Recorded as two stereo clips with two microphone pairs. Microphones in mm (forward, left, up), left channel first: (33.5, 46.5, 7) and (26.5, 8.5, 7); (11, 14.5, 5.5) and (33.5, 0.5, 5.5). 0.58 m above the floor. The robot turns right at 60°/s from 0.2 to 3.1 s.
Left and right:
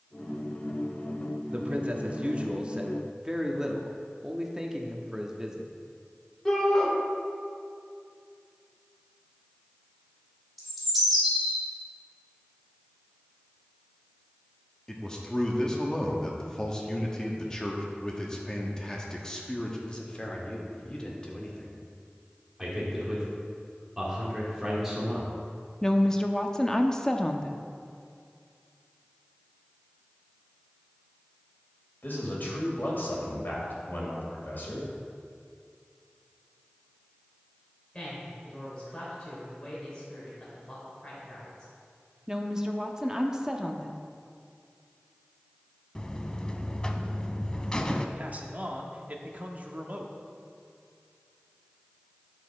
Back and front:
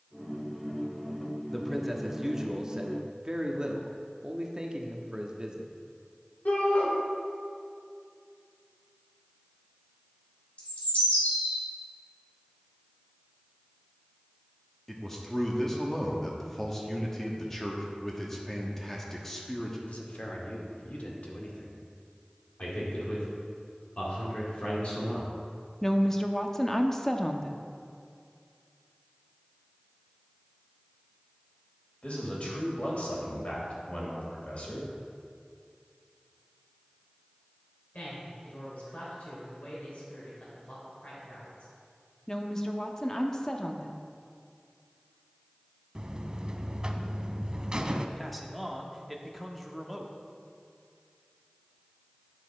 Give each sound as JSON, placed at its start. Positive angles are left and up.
{"t": 1.5, "sound": "a man speaking", "azimuth_deg": -130, "distance_m": 0.9}
{"t": 6.5, "sound": "a shout", "azimuth_deg": 160, "distance_m": 1.9}
{"t": 10.6, "sound": "a bird", "azimuth_deg": 170, "distance_m": 2.0}
{"t": 14.9, "sound": "a man speaking", "azimuth_deg": 85, "distance_m": 1.2}
{"t": 19.9, "sound": "a man speaking", "azimuth_deg": 140, "distance_m": 1.6}
{"t": 22.6, "sound": "a man speaking", "azimuth_deg": 180, "distance_m": 1.8}
{"t": 25.8, "sound": "a woman speaking", "azimuth_deg": 95, "distance_m": 0.6}
{"t": 32.0, "sound": "a man speaking", "azimuth_deg": 115, "distance_m": 2.5}
{"t": 37.9, "sound": "a man speaking", "azimuth_deg": 145, "distance_m": 3.0}
{"t": 42.3, "sound": "a woman speaking", "azimuth_deg": -160, "distance_m": 0.7}
{"t": 46.0, "sound": "a buzzer", "azimuth_deg": 20, "distance_m": 0.6}
{"t": 48.1, "sound": "a man speaking", "azimuth_deg": -120, "distance_m": 0.9}